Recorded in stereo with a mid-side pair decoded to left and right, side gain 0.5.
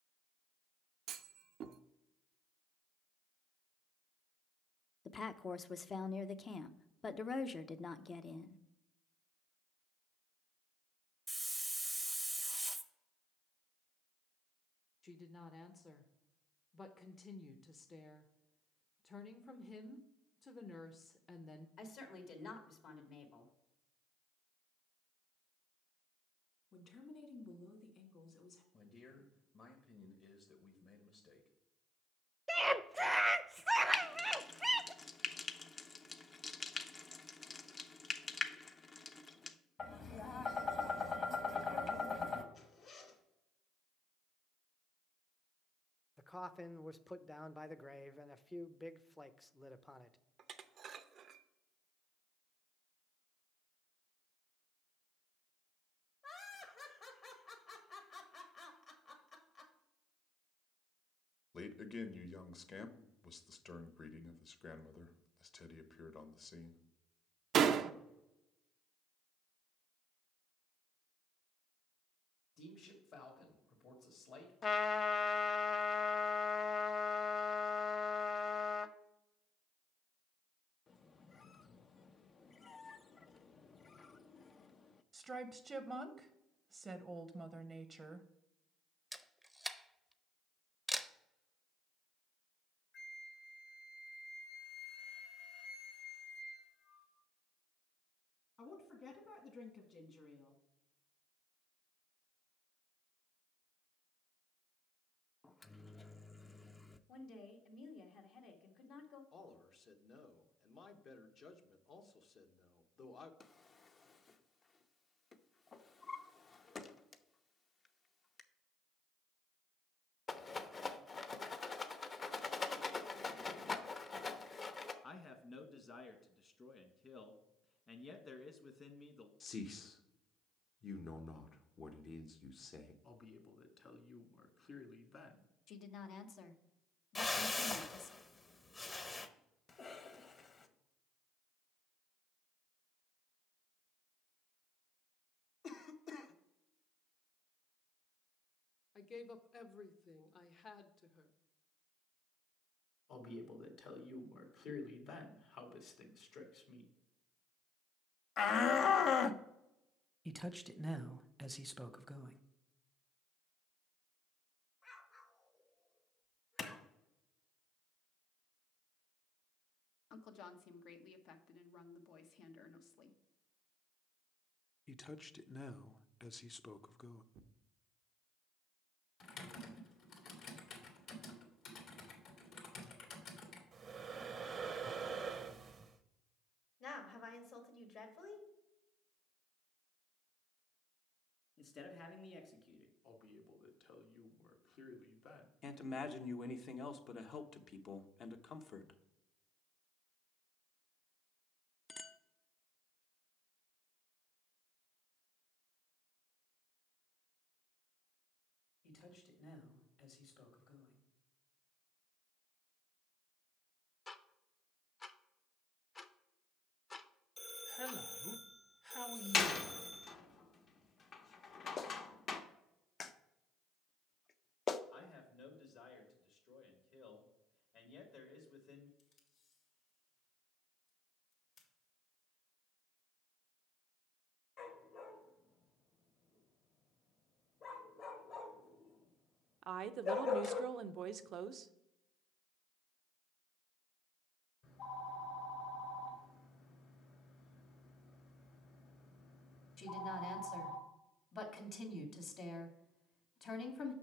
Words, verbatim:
The pack horse was found near the camp, but DeRozier did not get in. She did not answer, but continued to stare, turning from him to the nurse and then... I certainly did not, responded Mabel. When terminating below the ankles, it was... My dear, my opinion is that we've made a mistake. The coffin was put down by the grave, and a few big flakes lit upon it. Late again, you young scamp, was the stern greeting of his grandmother as Teddy appeared on the scene. Steamship Falcon reports a slight... Striped chipmunk, said Old Mother Nature. I won't forget about the drink of ginger ale. One day, Amelia had a headache and could not go. Oliver said no, and my better judgment also said no, though I... I have no desire to destroy and kill, and yet there is within me the... Cease. You know not what it is you say. I'll be able to tell you more clearly then. She did not answer. I gave up everything I had to her. I'll be able to tell you more clearly then how this thing strikes me. He touched it now as he spoke of going. Uncle John seemed greatly affected and wrung the boy's hand earnestly. He touched it now as he spoke of going. Now, have I insulted you dreadfully? Instead of having me executed, I'll be able to tell you more clearly then. Can't imagine you anything else but a help to people and a comfort. He touched it now as he spoke of going. Hello, how are you? I have no desire to destroy and kill, and yet there is within me... I, the little newsgirl in boy's clothes? She did not answer, but continued to stare, turning from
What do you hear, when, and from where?
1.1 s a clunk: 65° right, 0.6 m
5.0 s a woman speaking: 35° left, 0.7 m
11.3 s a hiss: 10° right, 0.7 m
15.0 s a woman speaking: 30° left, 0.8 m
21.8 s a woman speaking: 60° left, 1.9 m
26.7 s a woman speaking: 50° left, 2.5 m
28.7 s a man speaking: 50° left, 1.4 m
32.5 s a scream: 5° right, 0.7 m
33.9 s frying: 30° left, 0.7 m
39.8 s tapping: 40° left, 1.4 m
42.5 s a zipper: 50° left, 2.5 m
46.2 s a man speaking: 10° left, 0.7 m
50.4 s dishes clattering: 55° right, 0.6 m
56.2 s laughter: 45° left, 1.4 m
61.5 s a man speaking: 40° left, 1.1 m
67.5 s a door slam: 60° right, 0.5 m
72.6 s a man speaking: 60° left, 2 m
74.6 s a trumpet: 40° left, 0.6 m
80.9 s a squeak: 40° left, 0.5 m
85.1 s a woman speaking: 30° right, 0.7 m
89.1 s a camera shutter: 5° right, 0.7 m
92.9 s a flute: 65° left, 3 m
98.6 s a woman speaking: 45° left, 1.9 m
105.4 s a microwave: 15° left, 0.6 m
107.1 s a woman speaking: 65° left, 1.7 m
109.3 s a man speaking: 50° left, 1.1 m
113.4 s a drawer: 40° left, 0.8 m
120.3 s a rattle: 35° left, 0.9 m
125.0 s a man speaking: 35° left, 1.5 m
129.4 s a man speaking: 40° left, 0.9 m
133.0 s a man speaking: 40° left, 1.7 m
135.7 s a woman speaking: 60° left, 0.9 m
137.2 s a whoosh: 20° left, 0.9 m
139.7 s a cough: 35° left, 1.2 m
145.6 s a cough: 55° left, 1.1 m
148.9 s a woman speaking: 40° left, 0.9 m
153.1 s a man speaking: 65° left, 1.9 m
158.4 s a shout: 60° left, 0.7 m
160.2 s a man speaking: straight ahead, 0.8 m
164.8 s an explosion: 25° left, 0.9 m
166.6 s a clap: 40° left, 1.6 m
170.1 s a woman speaking: 70° left, 1.0 m
174.9 s a man speaking: 25° left, 0.6 m
177.3 s tearing paper: 70° right, 0.7 m
179.2 s typing on a keyboard: 65° left, 2 m
183.7 s breathing: 45° right, 0.7 m
186.8 s a woman speaking: 60° left, 2 m
191.6 s a man speaking: 50° left, 2.5 m
193.0 s a man speaking: 65° left, 1.4 m
195.6 s a man speaking: 55° left, 1.0 m
201.9 s a clink: 25° left, 0.6 m
208.8 s a man speaking: 70° left, 2.5 m
214.1 s ticking: 25° left, 0.8 m
217.4 s a man speaking: 10° left, 0.6 m
219.3 s a door slam: 50° left, 1.1 m
221.8 s a clap: 45° left, 0.7 m
224.9 s a man speaking: 65° left, 2.5 m
229.0 s tape being pulled: 60° left, 2 m
234.6 s a dog barking: 60° left, 2 m
239.6 s a woman speaking: 60° right, 0.6 m
244.6 s a phone ringing: 65° left, 3 m
249.8 s a woman speaking: 55° left, 2 m